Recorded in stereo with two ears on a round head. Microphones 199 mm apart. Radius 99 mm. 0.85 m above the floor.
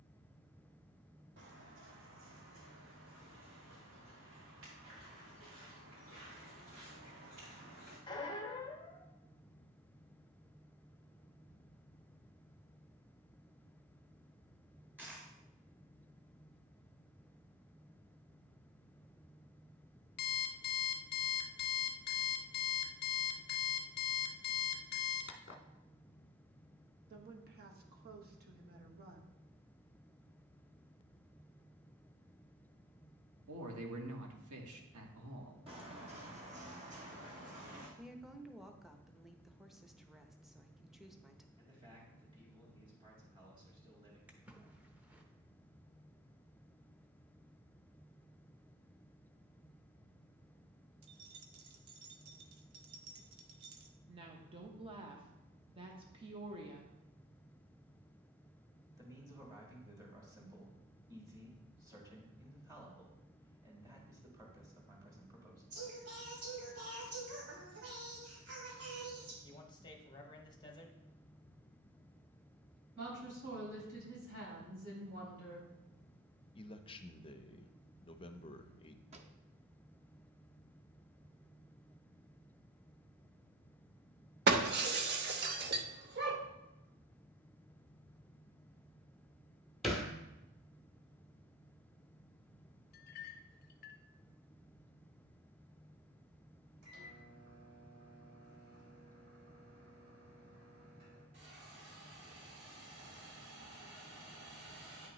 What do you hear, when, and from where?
1.4 s footsteps: 55° right (ahead or behind), 1.4 m; by 8.0 s 65° right (ahead or behind), 7 m
8.1 s a squeak: 20° left (ahead or behind), 0.9 m
15.0 s a dropped coin: 10° right (ahead or behind), 2.5 m
20.2 s an alarm clock: 50° left (ahead or behind), 0.9 m
27.1 s a woman speaking: 45° right (ahead or behind), 1.2 m
33.5 s a man speaking: 75° right (ahead or behind), 1.3 m
35.7 s footsteps: 25° right (ahead or behind), 1.4 m; by 37.9 s 40° right (ahead or behind), 2.5 m
38.0 s a woman speaking: centre (ahead or behind), 0.7 m
41.6 s a man speaking: 25° right (ahead or behind), 2.5 m
44.3 s a splash: 5° right (ahead or behind), 0.8 m
51.0 s keys jangling: 70° right (ahead or behind), 0.8 m
54.1 s a woman speaking: 25° right (ahead or behind), 0.9 m
59.0 s a man speaking: 15° right (ahead or behind), 2 m
65.7 s singing: 75° right (ahead or behind), 3.5 m
69.4 s a man speaking: 20° left (ahead or behind), 1.1 m
73.0 s a woman speaking: 75° right (ahead or behind), 4 m
76.5 s a man speaking: 25° left (ahead or behind), 0.5 m
79.1 s a pop: 30° right (ahead or behind), 0.6 m
84.5 s breaking glass: 50° right (ahead or behind), 0.8 m
89.8 s a thud: centre (ahead or behind), 1.2 m
92.9 s a clink: 45° left (ahead or behind), 0.7 m
96.8 s a microwave: 55° right (ahead or behind), 3.5 m
101.3 s a hiss: 55° right (ahead or behind), 1.8 m